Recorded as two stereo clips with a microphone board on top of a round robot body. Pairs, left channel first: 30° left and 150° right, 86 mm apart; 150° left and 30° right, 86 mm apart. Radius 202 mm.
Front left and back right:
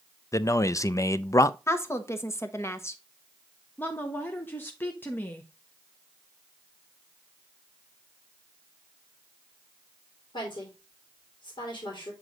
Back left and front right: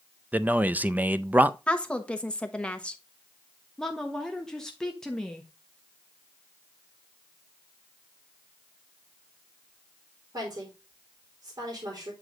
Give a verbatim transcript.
The noise he made brought household business, said the mouse. Mama, why don't you speak to me? twenty. Spanish mushroom.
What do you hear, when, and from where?
0.3 s a man speaking: 30° left, 0.6 m
1.7 s a woman speaking: 75° left, 1.2 m
3.8 s a woman speaking: 70° left, 1.2 m
10.3 s a woman speaking: straight ahead, 3 m